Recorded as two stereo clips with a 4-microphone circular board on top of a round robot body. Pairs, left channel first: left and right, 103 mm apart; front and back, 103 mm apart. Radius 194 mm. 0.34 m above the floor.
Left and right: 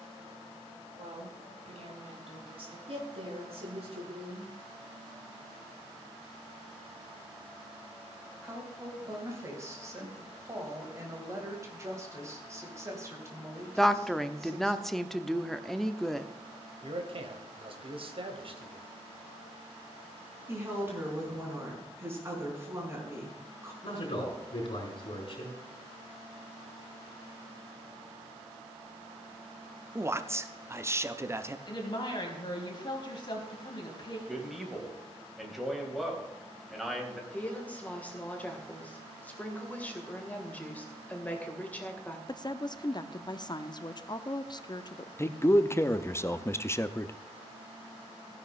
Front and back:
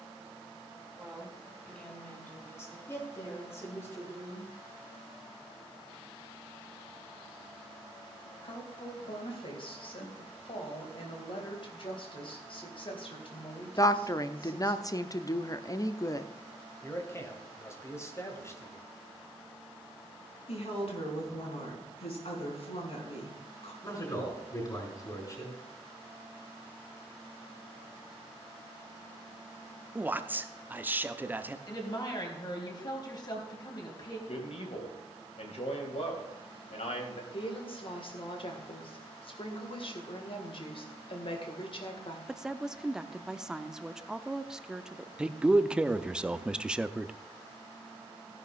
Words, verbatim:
Well, we don't want to just get there, it's supposed to be Alpo Boniface sent Paul in a letter to Justus, successor to Melita. Doctoring did not seem to do her any good. Your account must be established here. He held her with one arm, his other flung at me. Not at all, replied his lordship. What? I shouted at him. In admiring her, you felt yourself becoming a pig. Good and evil, and joy and woe, and I am the... He even sliced large apples, sprinkle with sugar and lemon juice, and make a rich egg batter. But Zeb was conducted by signs which, although obscure to the... Take good care of yourself, Mister Shepherd.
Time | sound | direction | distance
0.9 | a woman speaking | 95° right | 5 m
2.9 | a woman speaking | 65° right | 6 m
8.4 | a woman speaking | 30° right | 3.5 m
13.8 | a woman speaking | 5° left | 1.0 m
16.8 | a man speaking | 60° right | 2.5 m
20.5 | a woman speaking | 25° right | 5 m
23.8 | a man speaking | 55° left | 5.5 m
29.9 | a man speaking | 125° right | 1.0 m
31.7 | a woman speaking | 45° left | 4 m
34.3 | a man speaking | straight ahead | 3.5 m
37.3 | a woman speaking | 15° left | 2.5 m
42.3 | a woman speaking | 100° left | 1.0 m
45.2 | a man speaking | 110° left | 0.9 m